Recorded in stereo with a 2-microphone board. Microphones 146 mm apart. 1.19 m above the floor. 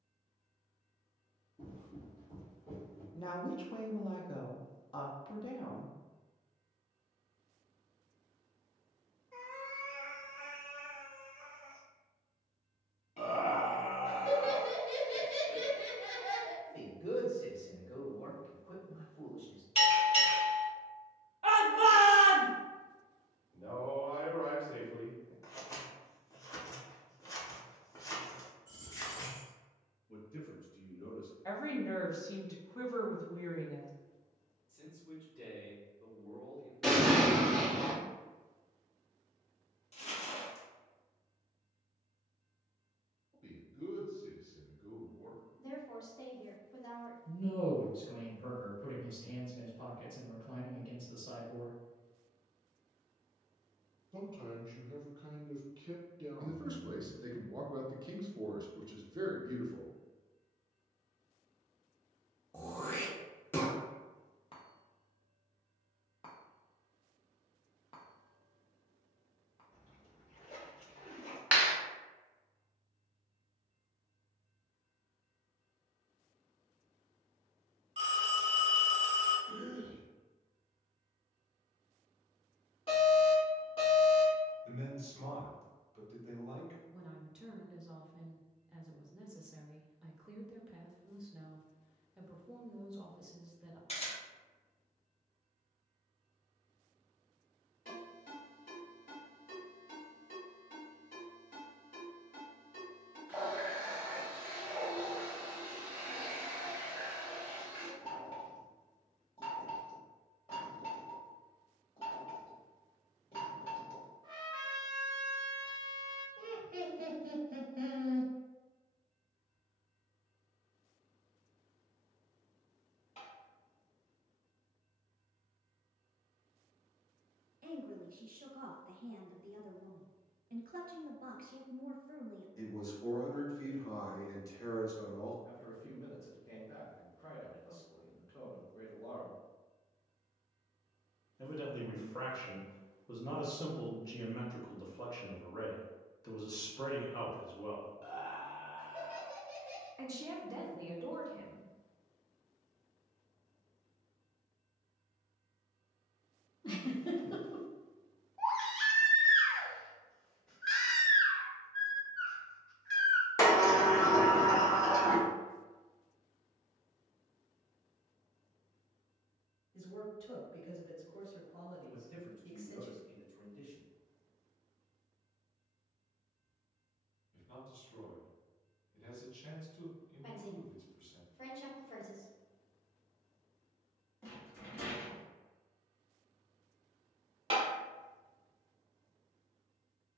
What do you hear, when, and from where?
1.6 s footsteps: 15° left (ahead or behind), 1.2 m; by 3.0 s 20° left (ahead or behind), 1.7 m
3.1 s a woman speaking: 35° left (ahead or behind), 0.5 m
9.3 s a cat meowing: 10° left (ahead or behind), 0.6 m
13.2 s laughter: 50° left (ahead or behind), 1.4 m
16.7 s a man speaking: 50° left (ahead or behind), 1.5 m
19.8 s a bell: 40° left (ahead or behind), 1.1 m
21.4 s a shout: 45° right (ahead or behind), 0.5 m
23.5 s a man speaking: 40° left (ahead or behind), 1.6 m
25.4 s scissors: 20° left (ahead or behind), 0.5 m
28.7 s a dropped coin: 35° left (ahead or behind), 1.3 m
30.1 s a man speaking: 75° left (ahead or behind), 0.9 m
31.4 s a woman speaking: 25° left (ahead or behind), 0.5 m
34.7 s a man speaking: 70° left (ahead or behind), 1.8 m
36.8 s an explosion: centre (ahead or behind), 0.8 m
39.9 s crumpling: 50° left (ahead or behind), 0.5 m
43.3 s a man speaking: 50° right (ahead or behind), 1.1 m
45.6 s a woman speaking: 25° left (ahead or behind), 0.6 m
47.2 s a man speaking: 80° left, 1.5 m
54.1 s a man speaking: 30° right (ahead or behind), 0.7 m
56.4 s a man speaking: 30° right (ahead or behind), 0.5 m
62.5 s throat clearing: 15° left (ahead or behind), 0.6 m
64.5 s a chime: 40° left (ahead or behind), 0.6 m
69.7 s a splash: 65° left (ahead or behind), 1.4 m
71.5 s a clap: 10° right (ahead or behind), 0.8 m
78.0 s a phone ringing: 50° right (ahead or behind), 1.0 m
79.5 s a cough: 35° left (ahead or behind), 1.8 m
82.9 s an alarm: 40° left (ahead or behind), 1.3 m
84.7 s a man speaking: 50° right (ahead or behind), 0.9 m
86.9 s a woman speaking: 5° right (ahead or behind), 0.5 m
93.9 s a camera shutter: 45° left (ahead or behind), 0.7 m
97.8 s a ringtone: 75° left (ahead or behind), 1.7 m
103.3 s a running tap: 10° right (ahead or behind), 0.9 m
108.0 s knocking: 40° left (ahead or behind), 1.7 m
114.2 s a trumpet: 30° right (ahead or behind), 0.5 m
116.4 s laughter: 80° right, 0.6 m
123.2 s tapping: 50° left (ahead or behind), 0.7 m
127.6 s a woman speaking: 80° right, 0.5 m
132.6 s a man speaking: 25° left (ahead or behind), 0.8 m
135.4 s a man speaking: 20° left (ahead or behind), 0.7 m
141.4 s a man speaking: 25° left (ahead or behind), 0.7 m
148.0 s laughter: 10° right (ahead or behind), 1.0 m
150.0 s a woman speaking: 25° right (ahead or behind), 0.6 m
156.6 s a giggle: 30° left (ahead or behind), 0.6 m
158.4 s a baby crying: 5° left (ahead or behind), 0.7 m
163.4 s a sliding door: 20° left (ahead or behind), 0.6 m
169.7 s a man speaking: 45° left (ahead or behind), 1.7 m
171.9 s a man speaking: 60° left (ahead or behind), 1.5 m
177.3 s a man speaking: 70° left (ahead or behind), 1.8 m
180.2 s a woman speaking: 45° left (ahead or behind), 1.4 m
184.2 s a rattle: 15° left (ahead or behind), 1.2 m
187.5 s tapping: 40° right (ahead or behind), 0.7 m